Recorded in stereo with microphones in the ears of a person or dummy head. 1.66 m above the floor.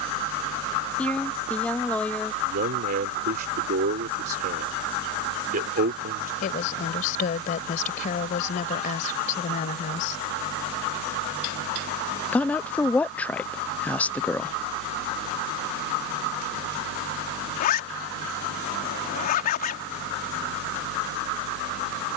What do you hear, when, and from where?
1.0 s a woman speaking: 10° left (ahead or behind)
2.4 s a man speaking: 50° right (ahead or behind)
6.4 s a woman speaking: 45° left (ahead or behind)
12.3 s a woman speaking: 10° left (ahead or behind)
17.6 s a zipper: 50° left (ahead or behind)